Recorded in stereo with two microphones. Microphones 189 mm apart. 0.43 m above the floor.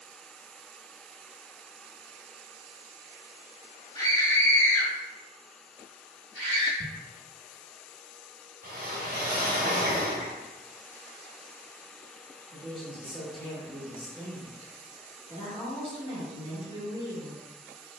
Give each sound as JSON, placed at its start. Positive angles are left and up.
{"t": 4.0, "sound": "a scream", "side_deg": 20, "distance_m": 1.1}
{"t": 6.8, "sound": "a thud", "side_deg": -30, "distance_m": 1.0}
{"t": 8.6, "sound": "a whoosh", "side_deg": -55, "distance_m": 1.6}
{"t": 12.5, "sound": "a woman speaking", "side_deg": -25, "distance_m": 1.4}